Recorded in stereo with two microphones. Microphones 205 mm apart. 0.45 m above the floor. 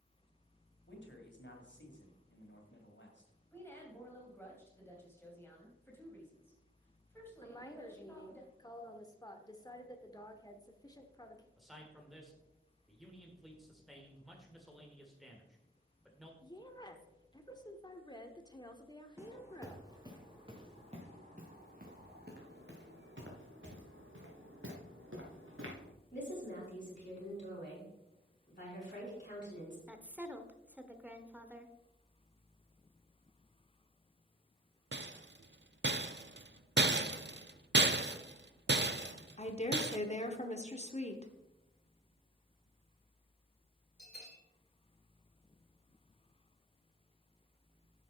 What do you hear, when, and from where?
0.9 s a man speaking: 65° left (ahead or behind), 2.0 m
3.5 s a woman speaking: 10° left (ahead or behind), 3 m
7.4 s a woman speaking: 20° left (ahead or behind), 1.1 m
11.6 s a man speaking: centre (ahead or behind), 1.8 m
16.4 s a woman speaking: 20° left (ahead or behind), 1.0 m
19.2 s footsteps: 10° right (ahead or behind), 3 m; by 25.9 s 85° right, 3.5 m
26.1 s a woman speaking: 40° left (ahead or behind), 4.5 m
29.9 s a woman speaking: 5° right (ahead or behind), 1.0 m
34.9 s a rattle: 60° right (ahead or behind), 0.5 m
39.4 s a woman speaking: 35° left (ahead or behind), 0.9 m
44.0 s a bell: 50° right (ahead or behind), 2.0 m